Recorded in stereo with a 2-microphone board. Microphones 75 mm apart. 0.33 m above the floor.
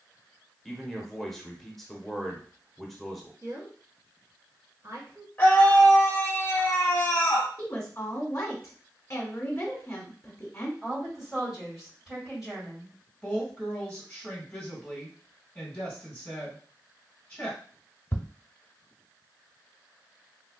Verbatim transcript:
Even your voice repeats the word which those... Do? I can... Ah! He was all white. Every bit of him, but the end... All but the soldiers, Turk and German. Both girls shrink visibly, and Destin said, check.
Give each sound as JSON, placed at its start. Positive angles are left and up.
{"t": 0.7, "sound": "a man speaking", "side_deg": 0, "distance_m": 0.8}
{"t": 3.4, "sound": "a woman speaking", "side_deg": -45, "distance_m": 1.7}
{"t": 5.4, "sound": "a scream", "side_deg": 30, "distance_m": 1.0}
{"t": 7.6, "sound": "a woman speaking", "side_deg": 30, "distance_m": 1.0}
{"t": 10.8, "sound": "a woman speaking", "side_deg": -5, "distance_m": 2.5}
{"t": 13.2, "sound": "a woman speaking", "side_deg": 15, "distance_m": 2.0}
{"t": 18.1, "sound": "ticking", "side_deg": 30, "distance_m": 0.5}